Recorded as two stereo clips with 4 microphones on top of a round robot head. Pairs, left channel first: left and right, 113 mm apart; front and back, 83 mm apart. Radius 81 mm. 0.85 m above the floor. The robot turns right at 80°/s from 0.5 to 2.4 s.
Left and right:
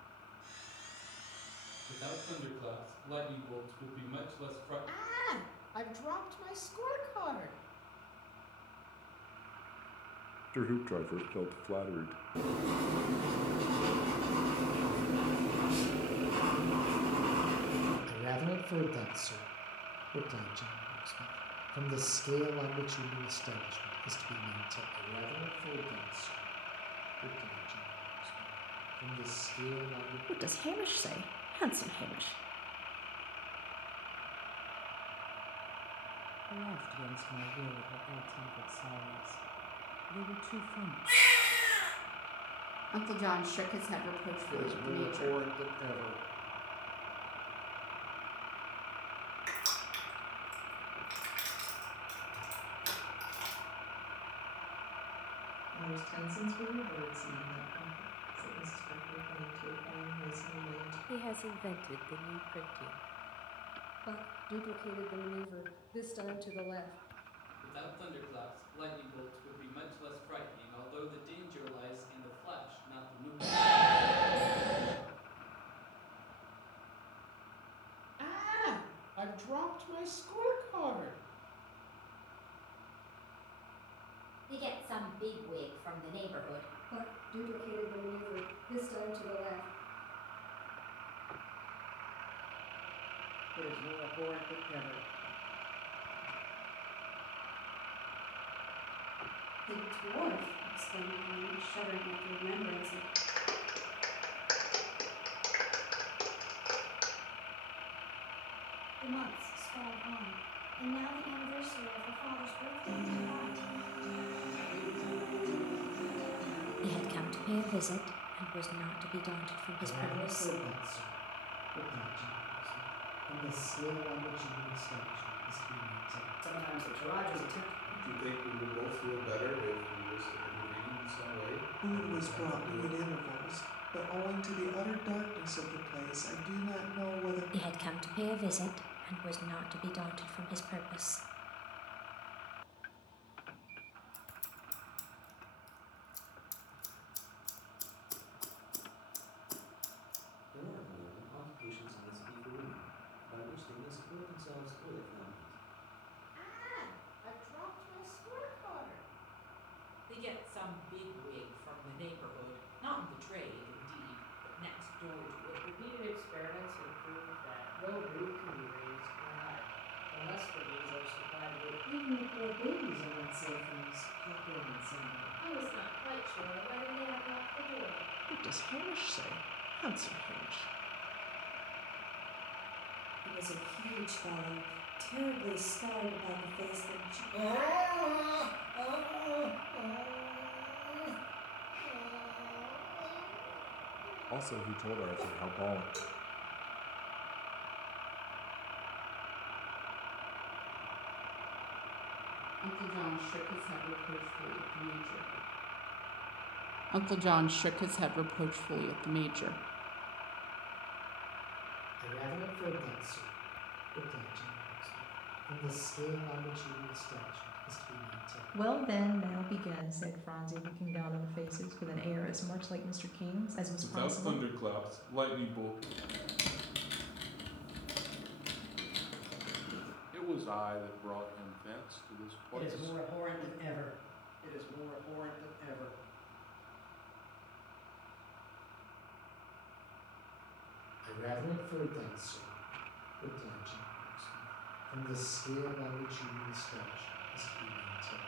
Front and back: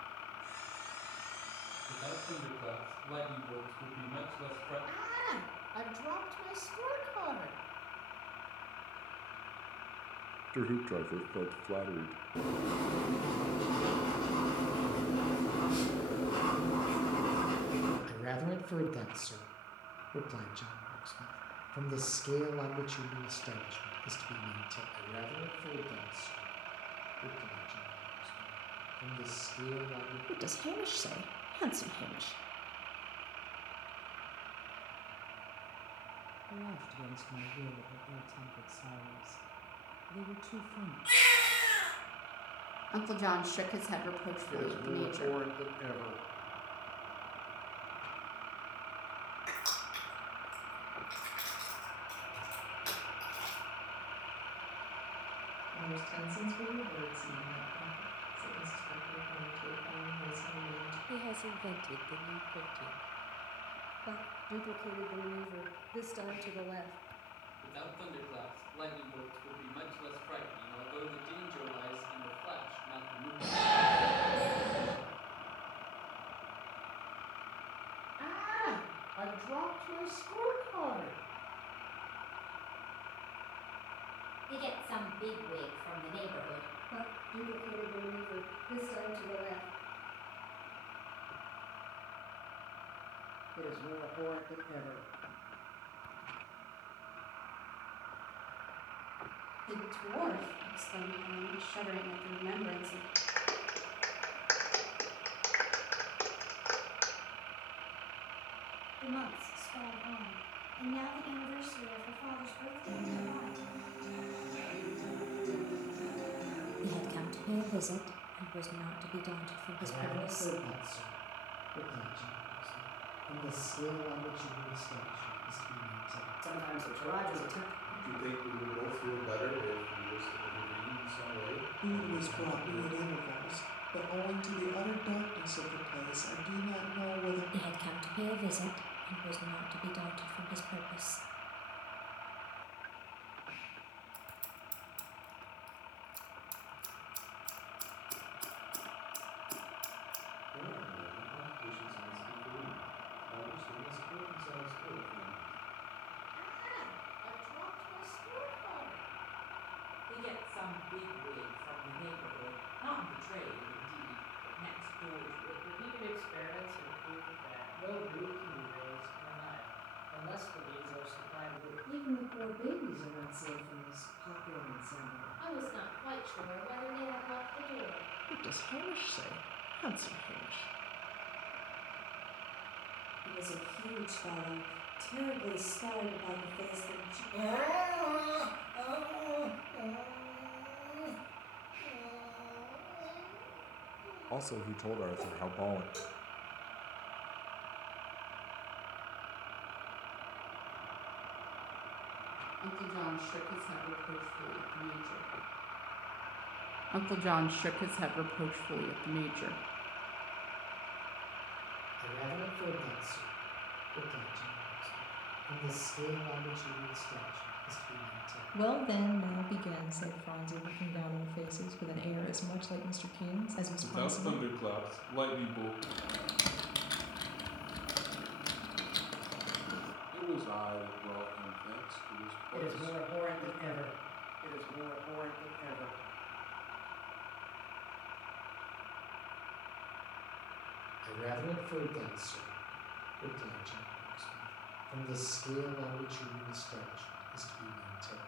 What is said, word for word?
Without thunderclaps, lightning bolts would be much less frightening. Ah! I've dropped my scorecard! Mister Hoopdriver felt flattered. I rather inferred that, sir, replied John Rosebud, from the scale on which your new establishment is to be maintained. I rather inferred that, sir, replied John Rosebud, from the scale on which... What does Hamish say? Handsome Hamish. I laughed against my will at her ill-tempered silence. They were too funny. Uncle John shook his head reproachfully at the nature. More bored than ever. There's ten cents for your bird seed in that pocket, said Missus Becker, pointing to a fine noisily named. He has invented the new printing. Buck duplicated the maneuver, this time to the left. Without thunderclaps, lightning bolts would be much less frightening, although the danger lies in the flash, not the movement. Ah! I dropped my scorecard! You get some bigwig from the neighborhood. Buck duplicated the maneuver, this time to the left. There's more aboard than ever. The dwarf, exclaimed Helen, shuddering at the remembrance of... The months sped on, and now the anniversary of her father's birthday was arrived. He had come to pay a visit, and was not to be daunted from his purpose. I that, sir, replied John Rosebud, from the scale on which your new establishment is to be maintained. Sometimes the garage is a temple. Do you think we would both feel better if we just intervened in some way? Food was brought me at intervals, but owing to the utter darkness of the place, I do not know whether... He had come to pay a visit, and was not to be daunted from his purpose. There are no applications on this before. I wish they must put themselves good for them. They get some big wig from the neighborhood, not in the trade, indeed, but next door to it. Repeated experiments have proved that no brood can be raised or not, unless the bees are supplied with. Even poor babies are not safe from this popular insanity. I was not quite sure whether they had locked the door. What does Hamish say? Handsome Hamish. He was a huge fellow, terribly scarred about the face that she... Also, he told Arthur how bald. Uncle John shook his head reproachfully at the Major. Uncle John shook his head reproachfully at the Major. I rather inferred that, sir, replied John Rosebud, from the scale on which your new establishment is to be maintained. Well then, now begin, said Phronsie, looking down on the faces with an air as much like Mister King's as was Without possible. Without thunderclaps, lightning bolt. It was I that brought him thence to this place. It is more abhorrent than ever. It is more abhorrent than ever. I rather inferred that, sir, replied John Rosebud, from the scale on which your new establishment is to be maintained.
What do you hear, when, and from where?
1.9 s a man speaking: 140° right, 2.5 m; by 4.8 s 100° right, 2.5 m
4.9 s a woman speaking: 145° left, 1.1 m
10.5 s a man speaking: 145° left, 0.6 m
12.3 s writing: 45° right, 1.6 m
18.1 s a man speaking: 75° right, 0.8 m
24.9 s a man speaking: 90° right, 1.2 m
30.3 s a woman speaking: 160° right, 0.6 m
36.5 s a woman speaking: 155° right, 0.6 m
41.0 s a baby crying: 25° left, 4 m
42.9 s a woman speaking: 35° left, 1.0 m
44.5 s a man speaking: 65° right, 0.8 m
49.5 s crushing: 65° right, 2.5 m
55.7 s a woman speaking: 110° left, 2.5 m
61.1 s a woman speaking: 165° left, 0.5 m
64.1 s a woman speaking: 135° left, 1.1 m
67.6 s a man speaking: 75° left, 2.5 m
73.4 s a shout: 80° right, 1.1 m
78.2 s a woman speaking: 105° right, 1.3 m
84.5 s a woman speaking: 30° right, 3 m
86.9 s a woman speaking: 70° right, 1.8 m
93.6 s a man speaking: 10° left, 0.8 m
99.7 s a woman speaking: 100° left, 3 m
103.2 s a clap: 60° left, 1.0 m
109.0 s a woman speaking: 25° right, 4.5 m
112.8 s a guitar: 50° left, 3.5 m
116.8 s a woman speaking: 175° left, 0.9 m
119.8 s a man speaking: 10° left, 1.5 m
126.4 s a man speaking: 130° left, 2.5 m
127.9 s a man speaking: 60° right, 2.5 m
131.8 s a woman speaking: 5° left, 1.3 m
137.5 s a woman speaking: 175° right, 0.9 m
144.1 s scissors: 150° left, 0.8 m
150.5 s a man speaking: 85° right, 2.5 m
156.3 s a woman speaking: 10° left, 2.5 m
160.1 s a woman speaking: 65° right, 2 m
165.6 s a man speaking: 10° right, 4.5 m
171.9 s a woman speaking: 50° right, 1.9 m
175.4 s a woman speaking: 20° left, 3 m
178.3 s a woman speaking: 25° right, 0.8 m
183.2 s a woman speaking: 65° right, 1.6 m
187.3 s crying: 60° left, 3.5 m
194.3 s a man speaking: 35° left, 0.5 m
195.9 s a man speaking: 45° right, 3.5 m
202.6 s a woman speaking: 35° left, 3.5 m
206.9 s a woman speaking: 115° right, 0.5 m
212.0 s a man speaking: 140° left, 1.9 m
218.5 s a woman speaking: 10° right, 0.9 m
223.8 s a man speaking: 35° right, 1.2 m
225.8 s typing on a keyboard: 40° left, 0.7 m
230.1 s a man speaking: 165° right, 1.1 m
232.5 s a man speaking: 65° left, 3.5 m
234.4 s a man speaking: 65° left, 2 m
241.0 s a man speaking: 95° left, 2.5 m